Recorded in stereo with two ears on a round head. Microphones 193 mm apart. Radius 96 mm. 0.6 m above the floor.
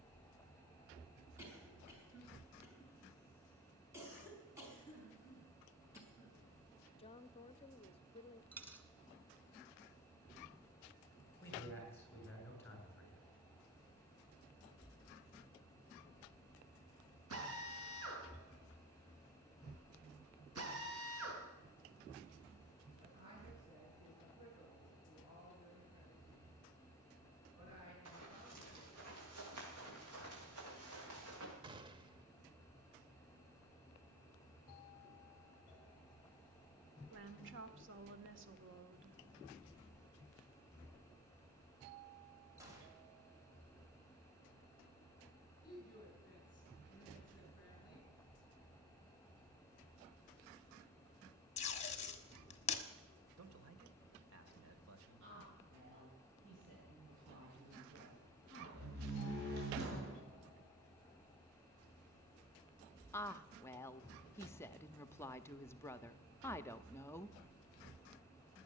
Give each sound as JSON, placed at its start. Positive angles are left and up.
{"t": 1.4, "sound": "a cough", "side_deg": -15, "distance_m": 5.5}
{"t": 7.0, "sound": "a woman speaking", "side_deg": 25, "distance_m": 0.6}
{"t": 8.5, "sound": "a dropped coin", "side_deg": -10, "distance_m": 1.6}
{"t": 11.4, "sound": "a man speaking", "side_deg": 10, "distance_m": 6.0}
{"t": 17.3, "sound": "a drill", "side_deg": -75, "distance_m": 6.0}
{"t": 22.9, "sound": "a man speaking", "side_deg": -25, "distance_m": 9.5}
{"t": 28.1, "sound": "running footsteps", "side_deg": -85, "distance_m": 7.5}
{"t": 31.6, "sound": "a gunshot", "side_deg": -20, "distance_m": 0.7}
{"t": 37.1, "sound": "a woman speaking", "side_deg": -60, "distance_m": 1.6}
{"t": 42.6, "sound": "a gunshot", "side_deg": -15, "distance_m": 4.0}
{"t": 45.6, "sound": "a woman speaking", "side_deg": 20, "distance_m": 7.5}
{"t": 51.6, "sound": "tape being pulled", "side_deg": 30, "distance_m": 1.5}
{"t": 53.4, "sound": "a man speaking", "side_deg": -75, "distance_m": 2.0}
{"t": 55.2, "sound": "a woman speaking", "side_deg": -60, "distance_m": 7.0}
{"t": 58.7, "sound": "a door slam", "side_deg": -50, "distance_m": 7.0}
{"t": 63.1, "sound": "a woman speaking", "side_deg": 10, "distance_m": 0.6}